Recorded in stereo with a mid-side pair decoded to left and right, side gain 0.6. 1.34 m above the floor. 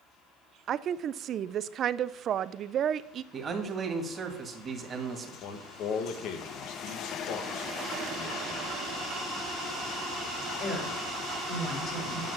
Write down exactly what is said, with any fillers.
I can conceive this kind of fraud to be very e- The undulating surface of these endless... On all occasions, these parts... Eric, you want to take me?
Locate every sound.
0.7 s a woman speaking: 50° right, 0.5 m
3.3 s a man speaking: 35° right, 2.5 m
5.4 s a man speaking: 65° left, 1.6 m
10.6 s a woman speaking: 45° left, 3.5 m